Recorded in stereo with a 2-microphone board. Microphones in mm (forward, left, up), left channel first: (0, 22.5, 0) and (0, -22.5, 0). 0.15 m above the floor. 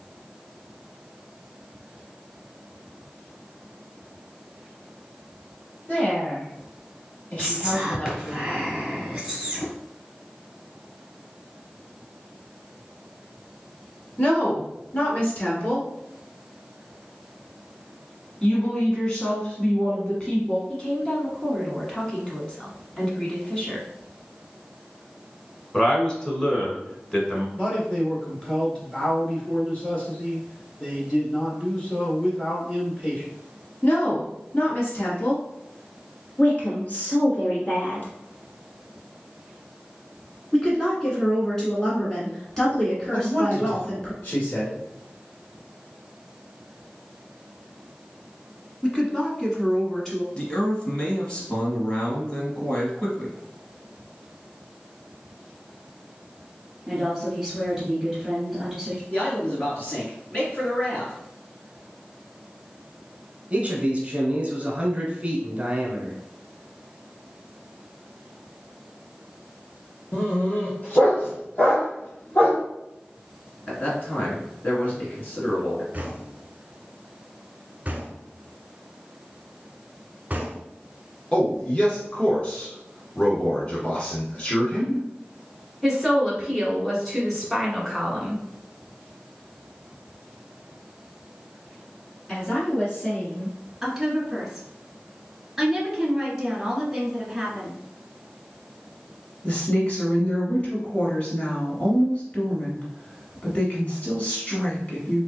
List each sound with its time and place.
5.9 s a woman speaking: 30° left (ahead or behind), 1.8 m
7.4 s whispering: 5° right (ahead or behind), 1.8 m
14.2 s a woman speaking: 45° left (ahead or behind), 1.7 m
18.4 s a woman speaking: 20° left (ahead or behind), 1.1 m
20.7 s a woman speaking: 20° left (ahead or behind), 1.0 m
25.7 s a man speaking: 20° left (ahead or behind), 1.2 m
27.6 s a man speaking: 25° left (ahead or behind), 1.8 m
33.8 s a woman speaking: 45° left (ahead or behind), 1.7 m
36.4 s a woman speaking: 40° left (ahead or behind), 1.5 m
40.5 s a woman speaking: 15° left (ahead or behind), 1.3 m
43.1 s a man speaking: 40° left (ahead or behind), 1.9 m
48.8 s a woman speaking: 15° left (ahead or behind), 1.0 m
50.3 s a man speaking: 30° left (ahead or behind), 1.5 m
56.9 s a woman speaking: centre (ahead or behind), 1.5 m
59.1 s a man speaking: 35° left (ahead or behind), 2.0 m
63.5 s a man speaking: 30° right (ahead or behind), 1.1 m
70.1 s a dog barking: 40° left (ahead or behind), 1.9 m
73.7 s a man speaking: 40° left (ahead or behind), 1.7 m
75.9 s knocking: 35° right (ahead or behind), 0.9 m
81.3 s a man speaking: 25° left (ahead or behind), 1.0 m
85.8 s a woman speaking: 5° left (ahead or behind), 1.6 m
92.3 s a woman speaking: 25° left (ahead or behind), 1.6 m
93.8 s a woman speaking: 5° right (ahead or behind), 1.4 m
99.4 s a woman speaking: 35° left (ahead or behind), 1.6 m